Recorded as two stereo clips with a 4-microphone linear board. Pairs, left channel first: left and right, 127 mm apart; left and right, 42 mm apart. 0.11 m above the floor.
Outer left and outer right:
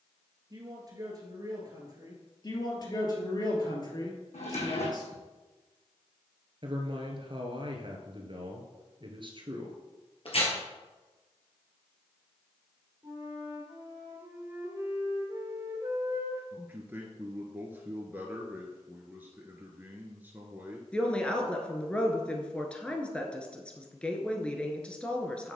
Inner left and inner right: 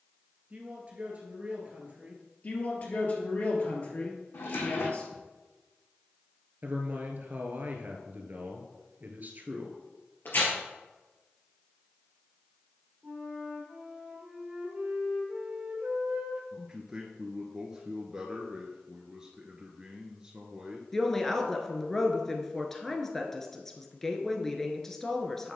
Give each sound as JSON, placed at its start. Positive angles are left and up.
{"t": 0.5, "sound": "a man speaking", "side_deg": -35, "distance_m": 2.5}
{"t": 2.4, "sound": "a man speaking", "side_deg": 35, "distance_m": 2.5}
{"t": 4.3, "sound": "a drawer", "side_deg": 70, "distance_m": 2.0}
{"t": 6.6, "sound": "a man speaking", "side_deg": -45, "distance_m": 1.6}
{"t": 10.2, "sound": "tearing paper", "side_deg": 55, "distance_m": 3.0}
{"t": 13.0, "sound": "a flute", "side_deg": -25, "distance_m": 3.0}
{"t": 16.5, "sound": "a man speaking", "side_deg": -15, "distance_m": 1.3}
{"t": 20.9, "sound": "a woman speaking", "side_deg": 10, "distance_m": 1.4}